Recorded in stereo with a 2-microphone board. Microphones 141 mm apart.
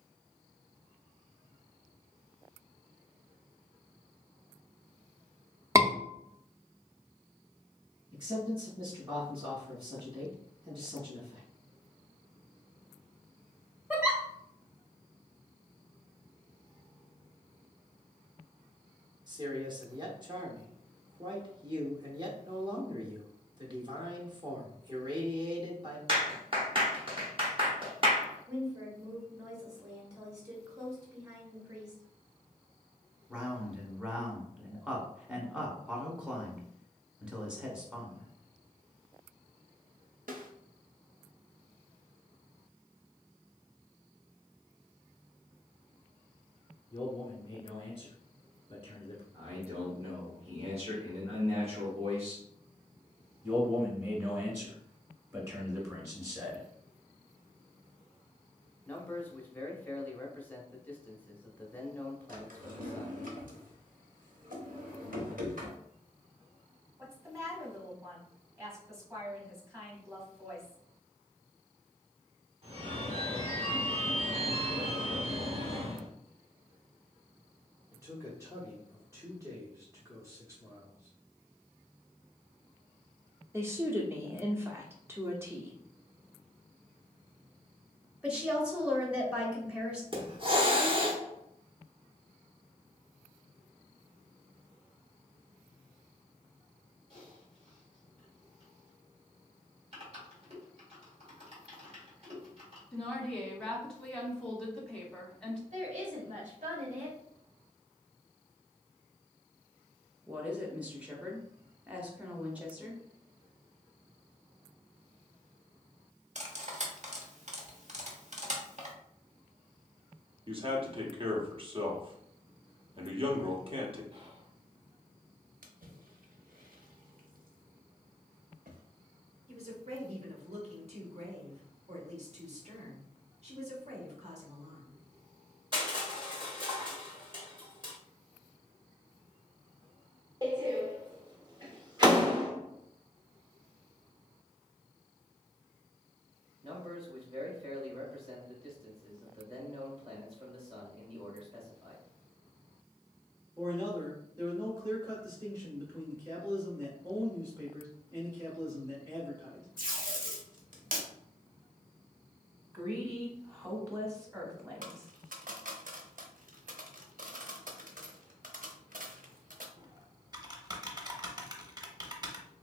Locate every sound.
5.8 s a scream: 20° right (ahead or behind), 0.7 m
8.1 s a man speaking: 35° right (ahead or behind), 1.9 m
13.9 s a giggle: 10° right (ahead or behind), 0.9 m
19.3 s a man speaking: 30° right (ahead or behind), 0.9 m
26.1 s a clap: 40° right (ahead or behind), 1.2 m
28.5 s a woman speaking: 25° right (ahead or behind), 2 m
33.3 s a man speaking: 5° right (ahead or behind), 1.1 m
40.3 s a snare drum: 80° right, 0.6 m
46.9 s a man speaking: 30° left (ahead or behind), 1.4 m
49.3 s a man speaking: 45° right (ahead or behind), 1.2 m
53.4 s a man speaking: 25° right (ahead or behind), 1.6 m
58.9 s a man speaking: 15° left (ahead or behind), 0.8 m
62.3 s a drawer: 75° right (ahead or behind), 0.8 m
67.0 s a woman speaking: 20° right (ahead or behind), 1.4 m
72.6 s a phone ringing: 40° right (ahead or behind), 1.0 m
77.9 s a man speaking: 20° right (ahead or behind), 1.0 m
83.5 s a woman speaking: 15° right (ahead or behind), 0.8 m
88.2 s a woman speaking: 10° right (ahead or behind), 1.0 m
90.1 s a hiss: 35° right (ahead or behind), 0.7 m
97.1 s typing on a keyboard: 50° right (ahead or behind), 2 m
102.9 s a woman speaking: 5° left (ahead or behind), 1.0 m
105.7 s a woman speaking: 55° right (ahead or behind), 1.5 m
110.3 s a woman speaking: 10° right (ahead or behind), 0.9 m
116.3 s cutlery clinking: 55° right (ahead or behind), 0.8 m
120.5 s a man speaking: 40° right (ahead or behind), 0.9 m
124.1 s whispering: 35° right (ahead or behind), 1.0 m
125.6 s a splash: 80° right, 0.6 m
129.5 s a woman speaking: 50° right (ahead or behind), 1.2 m
135.7 s crushing: 35° right (ahead or behind), 1.3 m
140.4 s a door slam: 30° right (ahead or behind), 0.9 m
146.6 s a man speaking: 45° right (ahead or behind), 1.9 m
153.6 s a man speaking: 25° right (ahead or behind), 1.1 m
159.8 s tape being pulled: 75° right (ahead or behind), 0.9 m
162.7 s a woman speaking: 25° right (ahead or behind), 1.4 m
164.8 s a dropped coin: 70° right (ahead or behind), 0.5 m
169.8 s typing on a keyboard: 30° right (ahead or behind), 0.6 m